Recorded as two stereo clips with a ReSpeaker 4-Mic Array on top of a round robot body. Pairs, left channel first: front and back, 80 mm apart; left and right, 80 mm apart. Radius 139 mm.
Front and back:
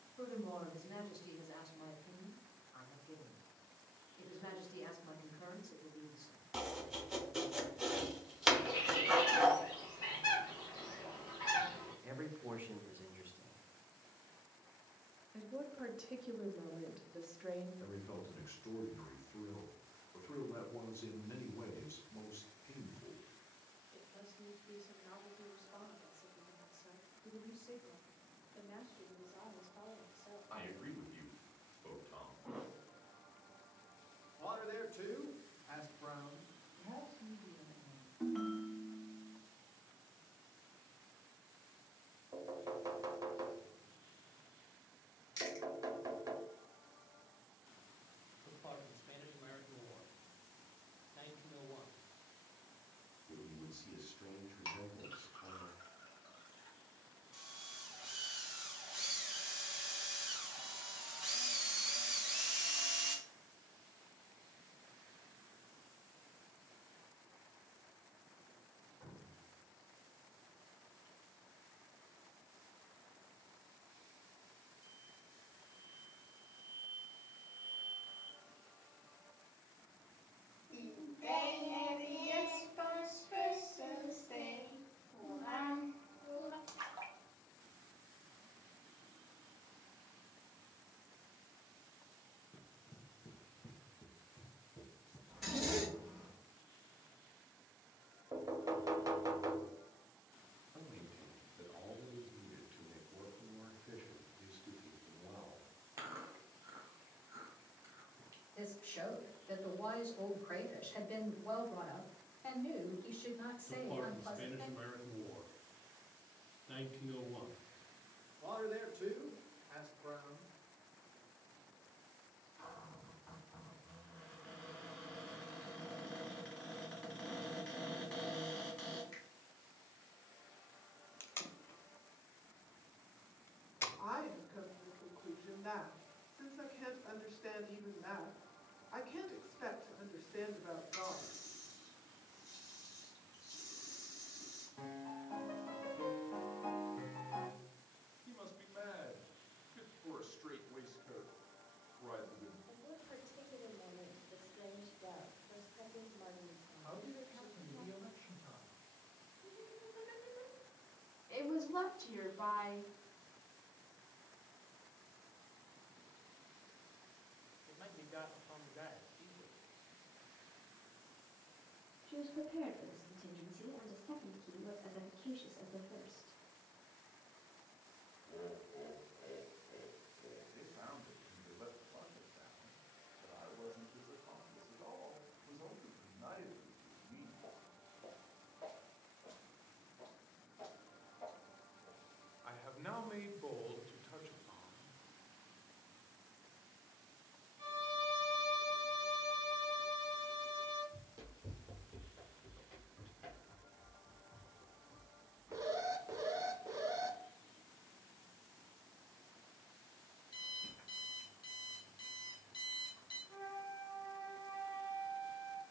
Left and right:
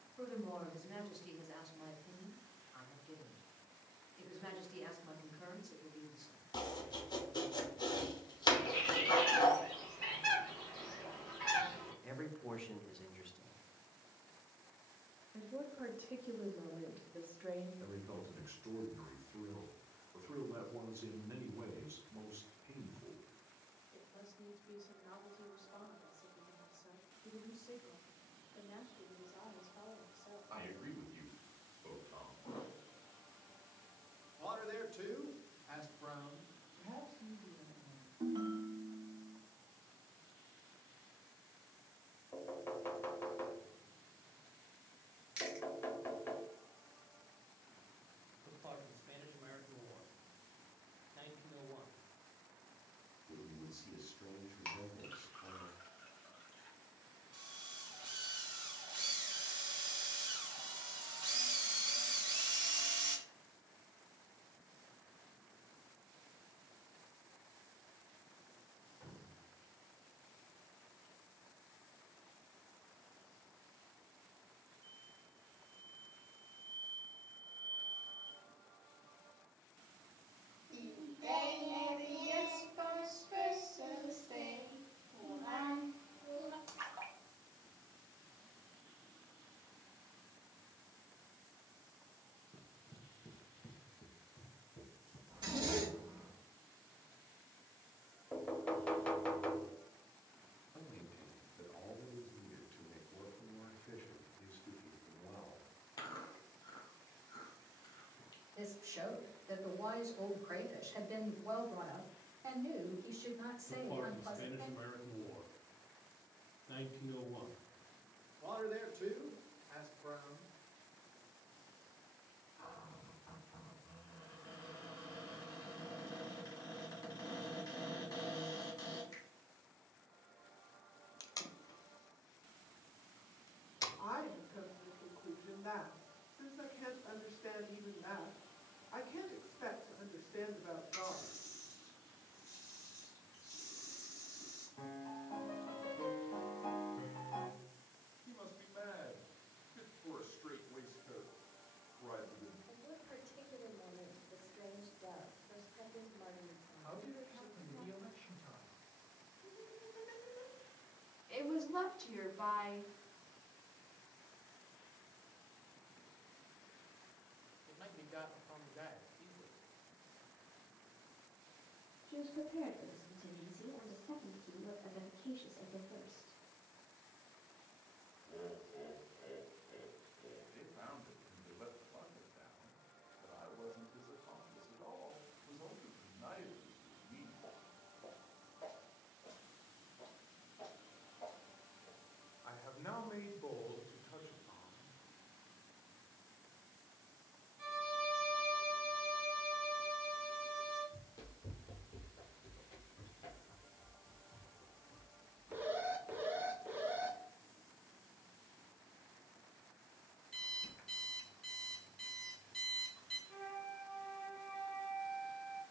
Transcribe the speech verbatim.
Furthermore, if His Majesty has asked my opinion, I have given it. If His Majesty asks my concurrence, it will be the same. Every portion is interesting. At what particular moment the strain... Harry felt an extraordinary thrill, a thrill that was in many ways most painful. It must need to be some novelty response, said the young son. It will be signal. The master with his eyes follow himself. I agree with you, spoke Tom. Water there too? Asked Brown. Perhaps you do. Took part in the Spanish-American War, nineteen oh one. Where we would see a strange resemblance on This showed that the wise old crayfish had been well brought up and knew he should not say unpleasant things. Spanish-American War, nineteen oh one. Water there too? Asked Brown. I have come to the conclusion that, since I can't understand even that, I can't expect to understand about God. He must be mad, fit for a straight waistcoat, cried the wind. At what particular moment the strange doubt first crept into Martin's mind? How did it happen in the election time? It was left here by... It might be gotten upon the guys, easily. She was prepared for this contingency, and a second key was as efficacious as the first. They found it and they let the bucket down, but I wasn't his accomplice at all. It was only conniving with me. I have now made bold to touch upon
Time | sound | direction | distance
0.2 | a woman speaking | straight ahead | 1.5 m
6.5 | chopping | 95° left | 0.7 m
8.5 | a bird | 15° left | 2 m
12.0 | a man speaking | 160° left | 0.9 m
15.3 | a woman speaking | 115° right | 0.9 m
17.8 | a man speaking | 50° right | 1.0 m
23.9 | a woman speaking | 55° left | 2.0 m
30.5 | a man speaking | 70° right | 1.8 m
32.4 | a thud | 95° left | 1.0 m
34.4 | a man speaking | 10° left | 1.5 m
36.8 | a woman speaking | 135° right | 1.6 m
38.2 | a ringtone | 90° right | 0.5 m
42.3 | knocking | 145° left | 0.7 m
45.4 | chewing | 15° right | 1.3 m
48.4 | a man speaking | 45° right | 0.9 m
53.3 | a man speaking | 60° left | 2.5 m
54.6 | a clink | 15° left | 1.2 m
57.3 | a drill | 95° right | 1.1 m
69.0 | dripping | 10° left | 2.5 m
74.8 | an explosion | 110° right | 0.5 m
80.7 | singing | 60° right | 0.7 m
86.7 | a splash | 140° right | 0.7 m
92.5 | running footsteps | 70° right | 0.8 m
95.3 | a zipper | 90° right | 1.4 m
98.3 | knocking | 160° left | 0.8 m
100.7 | a man speaking | 120° left | 1.4 m
106.0 | chewing | 125° left | 0.5 m
108.5 | a woman speaking | 65° right | 1.9 m
113.7 | a man speaking | 75° left | 1.8 m
118.4 | a man speaking | 125° right | 1.6 m
122.6 | a cupboard door | 65° left | 2 m
129.1 | a finger snap | 55° left | 2 m
131.2 | tape being pulled | 55° left | 0.5 m
134.0 | a woman speaking | 70° left | 1.9 m
140.9 | a running tap | 45° left | 1.6 m
144.8 | a piano | 55° left | 0.8 m
148.3 | a man speaking | 105° left | 1.4 m
152.7 | a woman speaking | 5° left | 2.0 m
156.8 | a man speaking | 15° left | 1.9 m
159.4 | laughter | 40° left | 1.3 m
161.3 | a woman speaking | 10° left | 1.7 m
167.7 | a man speaking | straight ahead | 1.1 m
172.1 | a woman speaking | 80° left | 1.7 m
178.3 | laughter | 25° left | 1.0 m
180.5 | a man speaking | 175° left | 1.1 m
187.4 | footsteps | 15° left | 0.6 m
192.4 | a man speaking | 90° left | 0.9 m
197.6 | a violin | 155° right | 1.3 m
200.9 | running footsteps | 160° left | 0.6 m
205.5 | an alarm | 150° right | 0.7 m
210.3 | an alarm clock | 5° left | 1.2 m
213.3 | a flute | 10° left | 2.5 m